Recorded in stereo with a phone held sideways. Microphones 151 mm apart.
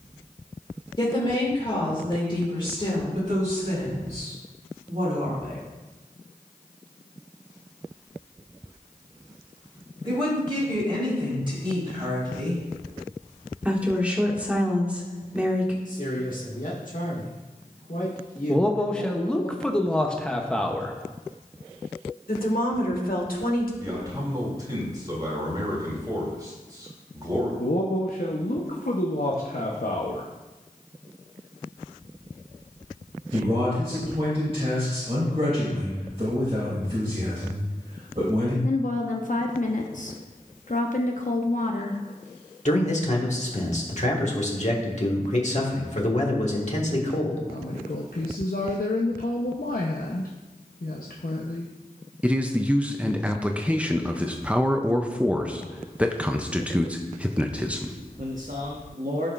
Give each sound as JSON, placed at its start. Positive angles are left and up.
{"t": 1.0, "sound": "a woman speaking", "side_deg": 30, "distance_m": 2.0}
{"t": 3.1, "sound": "a woman speaking", "side_deg": -55, "distance_m": 4.5}
{"t": 10.1, "sound": "a woman speaking", "side_deg": -35, "distance_m": 4.0}
{"t": 13.7, "sound": "a woman speaking", "side_deg": -10, "distance_m": 1.7}
{"t": 15.8, "sound": "a man speaking", "side_deg": 60, "distance_m": 1.8}
{"t": 18.5, "sound": "a man speaking", "side_deg": 5, "distance_m": 0.8}
{"t": 22.3, "sound": "a woman speaking", "side_deg": 70, "distance_m": 1.7}
{"t": 23.8, "sound": "a man speaking", "side_deg": -25, "distance_m": 2.5}
{"t": 27.6, "sound": "a man speaking", "side_deg": 65, "distance_m": 0.9}
{"t": 33.3, "sound": "a man speaking", "side_deg": -40, "distance_m": 3.0}
{"t": 38.6, "sound": "a woman speaking", "side_deg": 60, "distance_m": 0.7}
{"t": 42.6, "sound": "a man speaking", "side_deg": 50, "distance_m": 1.7}
{"t": 47.5, "sound": "a woman speaking", "side_deg": 70, "distance_m": 0.8}
{"t": 52.2, "sound": "a man speaking", "side_deg": -10, "distance_m": 0.5}
{"t": 58.2, "sound": "a man speaking", "side_deg": -60, "distance_m": 1.1}